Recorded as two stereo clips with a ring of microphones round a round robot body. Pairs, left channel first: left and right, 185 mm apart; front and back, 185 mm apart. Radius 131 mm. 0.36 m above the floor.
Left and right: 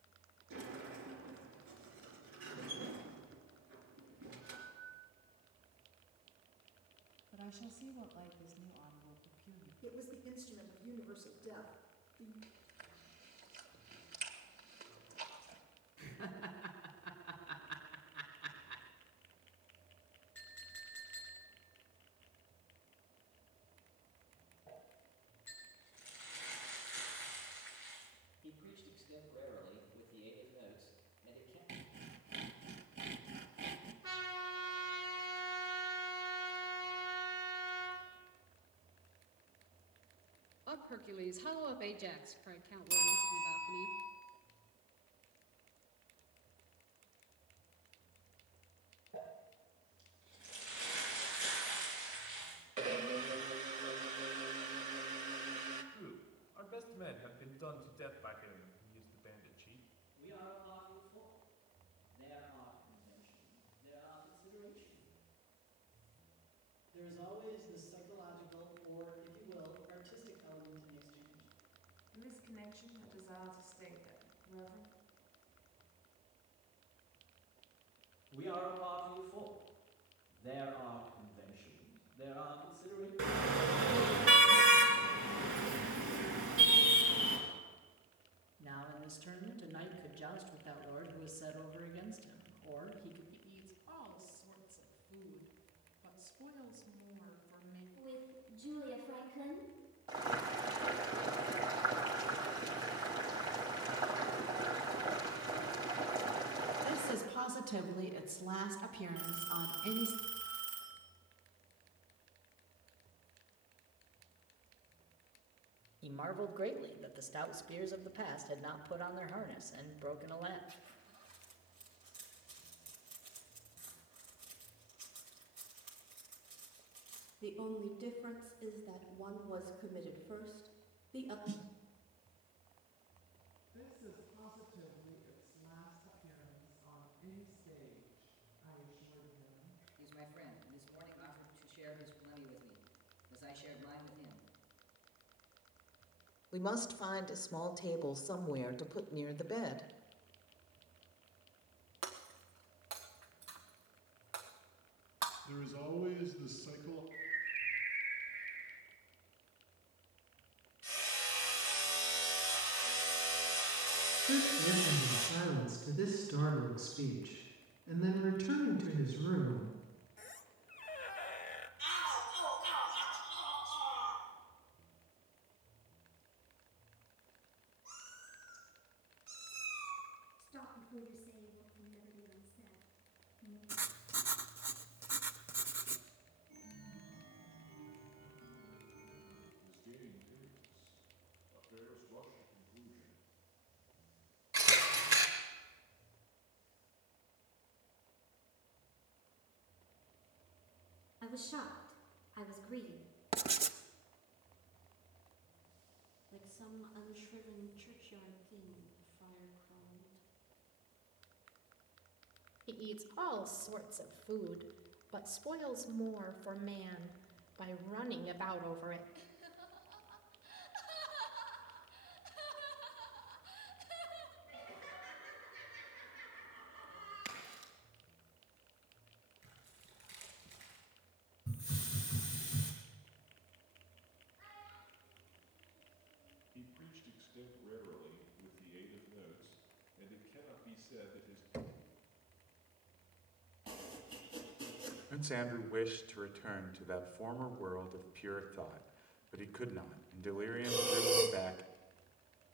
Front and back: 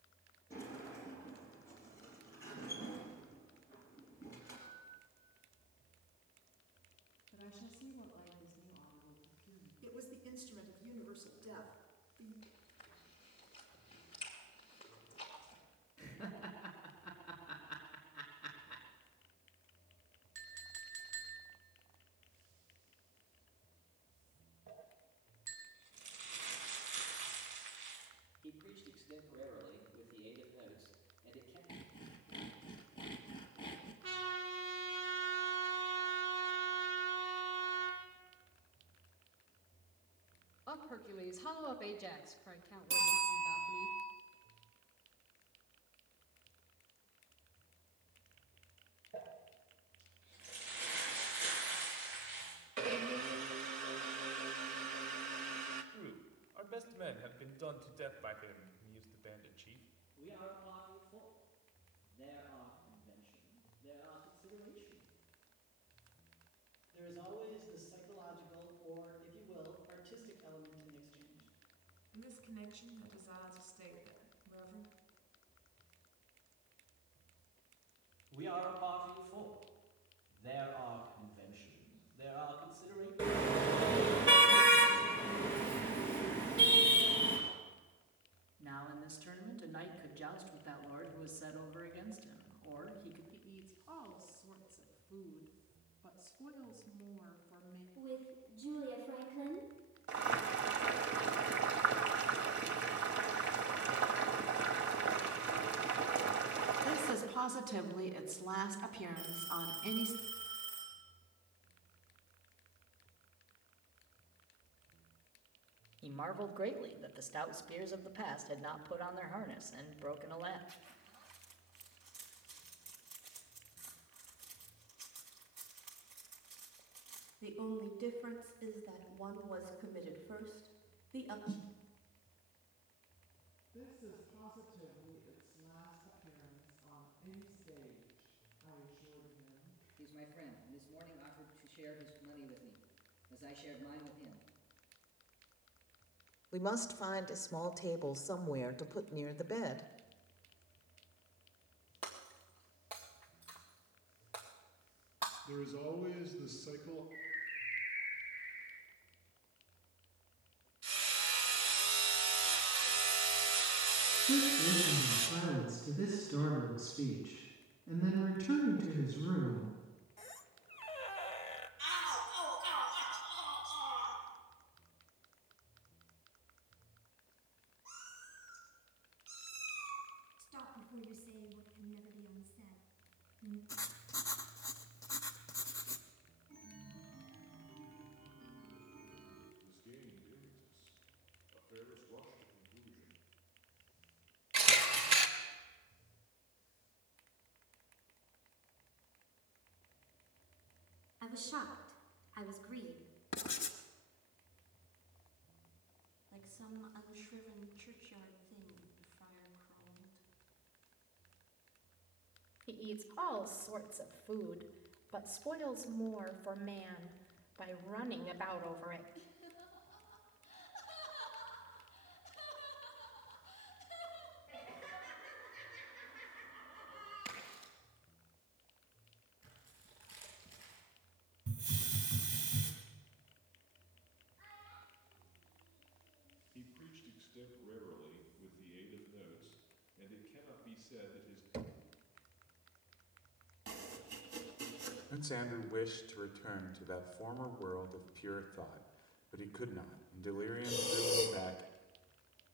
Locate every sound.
0.5 s a sliding door: 100° right, 3 m
7.3 s a woman speaking: 50° right, 1.9 m
9.8 s a woman speaking: 165° right, 4.5 m
12.4 s chewing: 65° right, 2.0 m
16.0 s laughter: 90° right, 3 m
20.4 s a clink: 175° left, 3.5 m
24.7 s crumpling: 170° left, 3 m
28.4 s a man speaking: 140° right, 9.5 m
31.7 s sawing: 70° right, 1.3 m
34.0 s a trumpet: 165° right, 4.5 m
40.7 s a woman speaking: 85° right, 1.4 m
42.9 s a bell: 145° right, 9 m
49.1 s crumpling: 130° right, 6.5 m
52.8 s a blender: 135° right, 0.9 m
55.9 s a man speaking: 155° left, 1.6 m
60.2 s a man speaking: 115° right, 5 m
66.9 s a man speaking: 110° right, 9.5 m
72.1 s a woman speaking: 170° left, 3.5 m
78.3 s a man speaking: 170° right, 2.5 m
83.2 s a car horn: 105° right, 2.5 m
88.6 s a man speaking: 140° right, 3 m
93.3 s a woman speaking: 105° right, 3 m
98.0 s a woman speaking: 140° right, 8.5 m
100.1 s boiling: 160° right, 1.3 m
106.8 s a woman speaking: 135° right, 2.5 m
109.2 s a phone ringing: 100° right, 2.5 m
116.0 s a man speaking: 135° right, 1.1 m
120.7 s a zipper: 135° right, 1.7 m
127.4 s a woman speaking: 145° right, 2 m
131.5 s a snare drum: 75° right, 1.4 m
133.7 s a woman speaking: 95° right, 6.5 m
140.0 s a man speaking: 115° right, 5 m
146.5 s a woman speaking: 50° left, 0.9 m
152.0 s breaking glass: 110° right, 1.7 m
155.4 s a man speaking: 125° right, 3.5 m
157.1 s a bird: 90° right, 2.5 m
160.8 s hammering: 170° right, 3 m
164.3 s a woman speaking: 100° right, 3 m
170.2 s a squeak: 50° left, 0.8 m
171.8 s a shout: 145° right, 9 m
177.8 s a cat meowing: 135° right, 4 m
180.4 s a woman speaking: 160° left, 3.5 m
183.7 s writing: 35° right, 0.7 m
186.5 s a chime: 130° right, 1.8 m
189.6 s a man speaking: 135° right, 5.5 m
194.5 s a camera shutter: 150° right, 1.1 m
201.2 s a woman speaking: 160° right, 3 m
203.3 s writing: 30° right, 0.9 m
206.3 s a woman speaking: 145° right, 3 m
212.7 s a woman speaking: 110° right, 1.2 m
219.2 s laughter: 60° right, 2 m
224.5 s laughter: 120° right, 7.5 m
227.2 s a crack: 115° right, 3 m
229.4 s tearing paper: 100° right, 7.5 m
231.5 s a hiss: 165° left, 3 m
234.4 s a child speaking: 130° right, 8 m
236.5 s a man speaking: 125° right, 5 m
241.5 s knocking: 160° right, 0.7 m
243.7 s chopping: 160° right, 2 m
245.1 s a man speaking: 20° right, 1.2 m
250.6 s breathing: 10° right, 1.6 m